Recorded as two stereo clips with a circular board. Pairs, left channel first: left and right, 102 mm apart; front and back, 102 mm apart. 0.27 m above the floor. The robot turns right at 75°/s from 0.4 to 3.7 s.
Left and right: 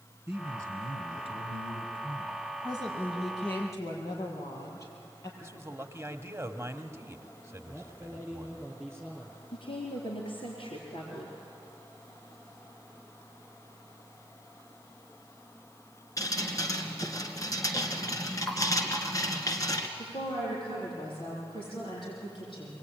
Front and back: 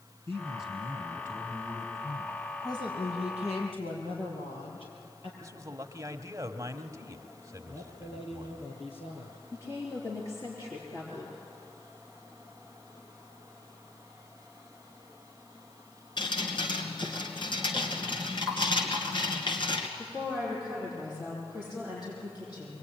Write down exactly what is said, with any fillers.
He was married to a Presently we came to another lodge. This was a lucky idea of mine indeed, said Mister Bennet. He came with an eccentric family. Before I recovered myself, Crystal entered the kitchen.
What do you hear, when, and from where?
0.3 s a man speaking: 170° right, 5 m; by 2.4 s 20° right, 5 m
2.6 s a woman speaking: 50° right, 7.5 m; by 5.3 s 30° left, 7.5 m
5.4 s a man speaking: 140° right, 1.3 m
7.7 s a man speaking: 20° right, 7 m
9.5 s a woman speaking: 60° left, 4 m
16.2 s dripping: 35° left, 2.5 m
20.0 s a woman speaking: 50° left, 10 m